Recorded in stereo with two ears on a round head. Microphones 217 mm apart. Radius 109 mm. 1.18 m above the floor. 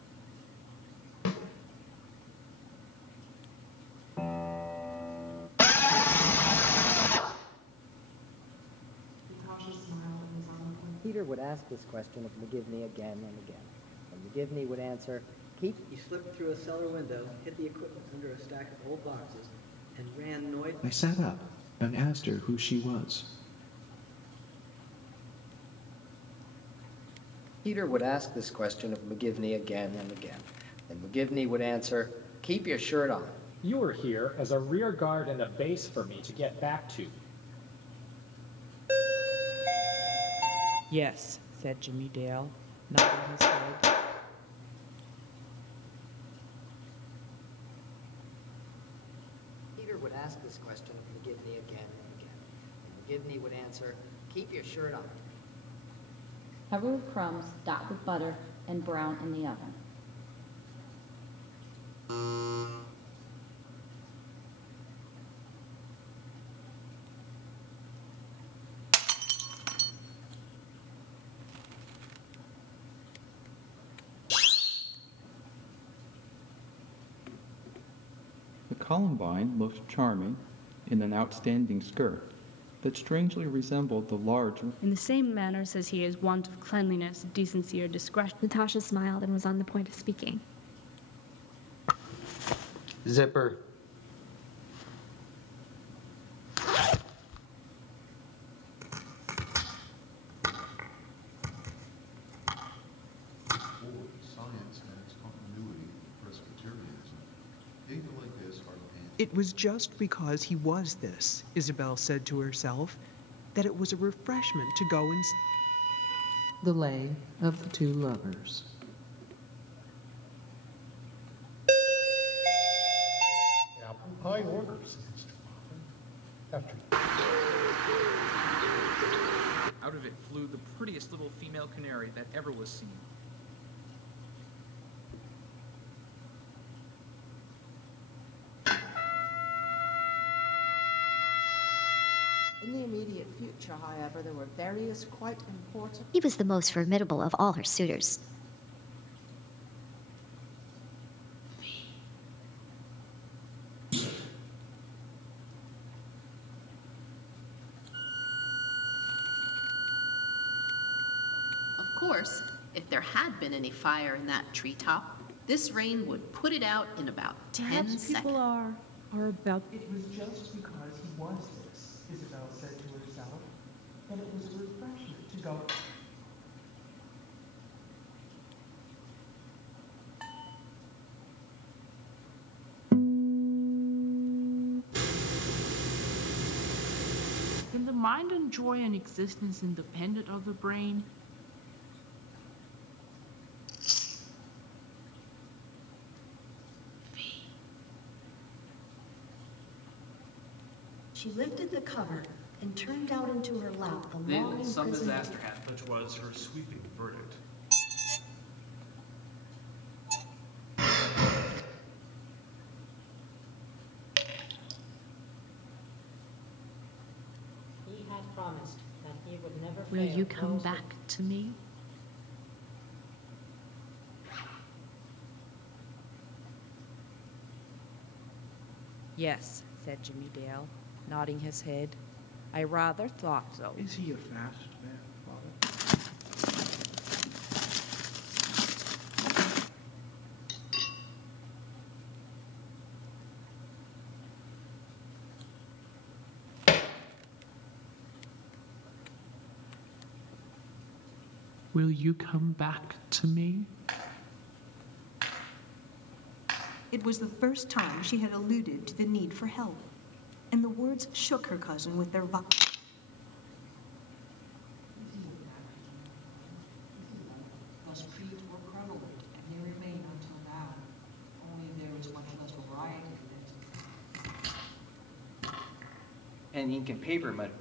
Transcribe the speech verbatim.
Peter would ask this question of McGivney again and again, and McGivney would answer, keep... He slipped through a cellar window, hid the equipment under a stack of old boxes, and ran noise... I sat up and asked her who she was. Peter would ask this question of McGivney again and again, and McGivney would answer, keep your shirt on. You were here as a rear guard and a base for me to get back to. Yes, said Jimmy Dale, nodding his head. Peter would ask this question of McGivney again and again, and McGivney would answer, keep your shirt on. Cover with crumbs, dot with butter, and brown in the oven. Columbine looked charming in an outstanding skirt that strangely resembled the large... In the same manner says he is want of cleanliness, decency, or discretion. Natasha smiled and was on the point of speaking. Zipper. It was just because he was this, Isabel said to herself, that it was a refreshment to go and... The Lay of the Two Lovers. Apple pie orders, Mister After... Out of it flew the prettiest little female canary that ever was seen. In the immediate future, however, there were various quite important... He was the most formidable of all her suitors. Of course, if there had been any fire in that treetop, this rain would put it out in about ten Perhaps seconds. People are, are about... It was just because he was this, Isabel said to herself, that it was a refreshment to go... Can the mind enjoy an existence independent of the brain? She lifted the cover and turned out into her lap the then long some disaster happened, which was her sweeping verdict. He had promised that he would never fail. Will you come back to me? Yes, said Jimmy Dale, nodding his head. I rather thought so. Is he a fast man, Father? Will you come back to me? It was the first time she had alluded to the need for help, and the words shook her cousin with their violence. Thus creeds were prevalent, and they remain until now. Only there is much less variety in it. And ink and paper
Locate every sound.
1.2 s a snare drum: 85° left, 4 m
4.2 s a piano: 5° left (ahead or behind), 1.2 m
5.6 s a scream: 10° left (ahead or behind), 1.3 m
9.3 s a woman speaking: 65° right (ahead or behind), 6 m
11.0 s a man speaking: 10° right (ahead or behind), 0.9 m
15.9 s a man speaking: 40° right (ahead or behind), 3.5 m
20.8 s a man speaking: 25° left (ahead or behind), 1.2 m
27.6 s a man speaking: 5° left (ahead or behind), 2.5 m
33.6 s a man speaking: 25° left (ahead or behind), 1.1 m
38.9 s a doorbell: 10° right (ahead or behind), 0.9 m
40.9 s a woman speaking: 30° right (ahead or behind), 0.7 m
43.0 s a gunshot: 30° left (ahead or behind), 1.5 m
49.8 s a man speaking: 85° left, 3.5 m
56.7 s a woman speaking: 20° right (ahead or behind), 1.8 m
62.1 s a buzzer: 70° right (ahead or behind), 6.5 m
68.9 s breaking glass: 80° right, 1.0 m
74.3 s a siren: 45° left (ahead or behind), 6.5 m
78.7 s a man speaking: 30° right (ahead or behind), 1.3 m
84.8 s a woman speaking: 50° left (ahead or behind), 0.8 m
88.4 s a woman speaking: 40° left (ahead or behind), 0.5 m
91.9 s a zipper: 55° left (ahead or behind), 0.5 m
98.8 s chopping: 10° right (ahead or behind), 4 m
103.8 s a man speaking: 25° left (ahead or behind), 7.5 m
109.2 s a woman speaking: 45° left (ahead or behind), 0.6 m
114.3 s a flute: 30° right (ahead or behind), 0.7 m
116.6 s a woman speaking: 15° right (ahead or behind), 1.1 m
121.7 s a doorbell: 30° right (ahead or behind), 1.0 m
123.8 s a man speaking: 5° left (ahead or behind), 4.5 m
126.9 s a bird: 60° right (ahead or behind), 0.5 m
129.8 s a man speaking: 60° right (ahead or behind), 1.3 m
135.1 s knocking: 70° left (ahead or behind), 2 m
138.9 s a trumpet: 75° left (ahead or behind), 2 m
142.6 s a woman speaking: 15° left (ahead or behind), 2.5 m
146.1 s a woman speaking: centre (ahead or behind), 0.5 m
151.5 s whispering: 15° left (ahead or behind), 2 m
153.9 s a clunk: 25° right (ahead or behind), 8 m
157.9 s a violin: 20° right (ahead or behind), 1.0 m
161.8 s a woman speaking: 65° left (ahead or behind), 2 m
167.6 s a woman speaking: 45° right (ahead or behind), 0.8 m
169.7 s a woman speaking: centre (ahead or behind), 7.5 m
175.7 s cutlery clinking: 25° left (ahead or behind), 3.5 m
180.2 s a bell: 5° right (ahead or behind), 2.5 m
182.9 s a guitar: 50° right (ahead or behind), 0.7 m
184.9 s a hiss: 50° right (ahead or behind), 2.5 m
187.7 s a woman speaking: 65° right (ahead or behind), 1.1 m
193.7 s chewing: 20° left (ahead or behind), 2 m
197.0 s whispering: 60° right (ahead or behind), 0.6 m
201.2 s a woman speaking: 50° left (ahead or behind), 5.5 m
204.2 s a man speaking: 80° left, 3 m
205.7 s a man speaking: 70° right (ahead or behind), 5 m
207.7 s a squeak: 25° right (ahead or behind), 0.6 m
210.8 s breathing: 50° right (ahead or behind), 2 m
214.2 s dripping: 60° right (ahead or behind), 2.5 m
217.9 s a man speaking: 25° left (ahead or behind), 5.5 m
219.9 s a woman speaking: 50° right (ahead or behind), 1.3 m
224.2 s a zipper: 45° left (ahead or behind), 7.5 m
229.2 s a woman speaking: 40° left (ahead or behind), 0.6 m
233.8 s a man speaking: 50° left (ahead or behind), 2.5 m
235.6 s a drawer: 55° left (ahead or behind), 0.6 m
240.5 s cutlery clinking: 40° left (ahead or behind), 2 m
246.7 s hammering: 30° left (ahead or behind), 1.1 m
251.7 s a woman speaking: 70° right (ahead or behind), 0.9 m
253.9 s a clap: 65° right (ahead or behind), 6.5 m
256.9 s a woman speaking: 85° left, 1.8 m
262.5 s a camera shutter: 70° left (ahead or behind), 0.6 m
264.9 s a man speaking: 85° right, 9.5 m
267.8 s a woman speaking: 75° right (ahead or behind), 9.5 m
273.6 s chopping: 65° right (ahead or behind), 9 m
276.5 s a man speaking: centre (ahead or behind), 3 m